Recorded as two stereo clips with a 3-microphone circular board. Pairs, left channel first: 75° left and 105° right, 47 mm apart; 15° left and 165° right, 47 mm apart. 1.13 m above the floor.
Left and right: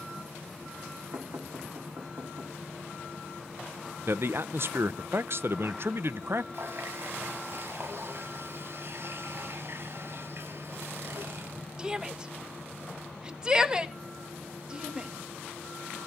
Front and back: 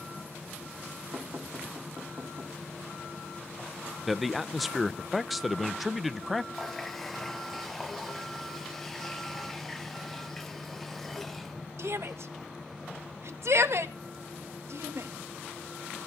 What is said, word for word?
that the atmospheric effects that have been attributed to cracking Damn it! Damn it! Damn it!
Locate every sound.
1.1 s knocking: 125° right, 1.9 m
4.1 s a man speaking: 80° right, 0.6 m
6.5 s a running tap: 70° right, 1.5 m
11.8 s a shout: 175° right, 1.5 m